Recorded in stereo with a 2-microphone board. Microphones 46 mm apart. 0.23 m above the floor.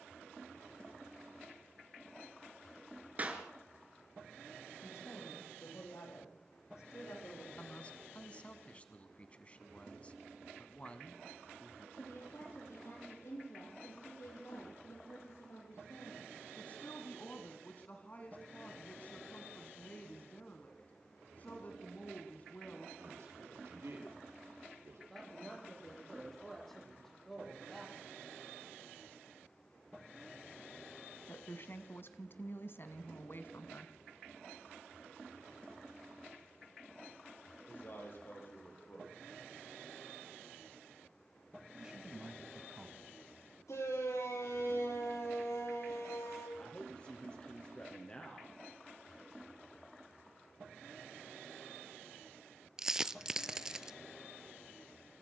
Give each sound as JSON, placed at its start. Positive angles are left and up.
{"t": 3.2, "sound": "a clap", "side_deg": -30, "distance_m": 3.5}
{"t": 4.8, "sound": "a woman speaking", "side_deg": 75, "distance_m": 9.5}
{"t": 7.6, "sound": "a man speaking", "side_deg": 25, "distance_m": 1.5}
{"t": 12.0, "sound": "a woman speaking", "side_deg": 70, "distance_m": 7.0}
{"t": 16.6, "sound": "a woman speaking", "side_deg": 35, "distance_m": 2.0}
{"t": 23.0, "sound": "a man speaking", "side_deg": -70, "distance_m": 6.0}
{"t": 25.1, "sound": "a man speaking", "side_deg": 5, "distance_m": 8.0}
{"t": 31.3, "sound": "a woman speaking", "side_deg": 50, "distance_m": 1.6}
{"t": 37.7, "sound": "a man speaking", "side_deg": 45, "distance_m": 6.5}
{"t": 41.7, "sound": "a man speaking", "side_deg": -15, "distance_m": 1.2}
{"t": 43.7, "sound": "a shout", "side_deg": 80, "distance_m": 6.0}
{"t": 46.6, "sound": "a man speaking", "side_deg": 25, "distance_m": 4.0}
{"t": 52.8, "sound": "a dropped coin", "side_deg": -15, "distance_m": 0.7}